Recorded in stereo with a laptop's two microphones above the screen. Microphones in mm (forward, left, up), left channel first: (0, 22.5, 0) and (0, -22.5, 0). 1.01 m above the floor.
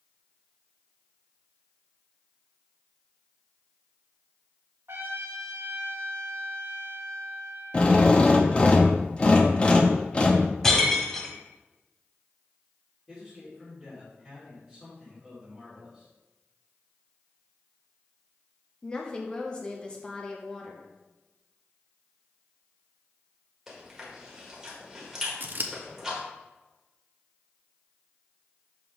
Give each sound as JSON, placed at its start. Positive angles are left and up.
{"t": 4.9, "sound": "a trumpet", "side_deg": -75, "distance_m": 0.9}
{"t": 7.7, "sound": "a drill", "side_deg": 25, "distance_m": 0.6}
{"t": 10.6, "sound": "breaking glass", "side_deg": 10, "distance_m": 1.4}
{"t": 13.1, "sound": "a man speaking", "side_deg": 10, "distance_m": 2.5}
{"t": 18.8, "sound": "a woman speaking", "side_deg": 25, "distance_m": 0.7}
{"t": 23.7, "sound": "chewing", "side_deg": -5, "distance_m": 1.5}
{"t": 25.4, "sound": "scissors", "side_deg": -45, "distance_m": 0.5}